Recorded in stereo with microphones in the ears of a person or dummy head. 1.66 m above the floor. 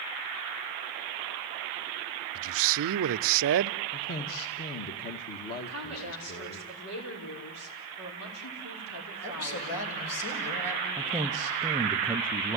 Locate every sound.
2.4 s a man speaking: 70° right (ahead or behind), 0.6 m
3.9 s a man speaking: 45° left (ahead or behind), 1.7 m
5.6 s a woman speaking: 65° left (ahead or behind), 6.5 m
9.2 s a man speaking: 85° left, 6.5 m
11.0 s a man speaking: 15° right (ahead or behind), 0.9 m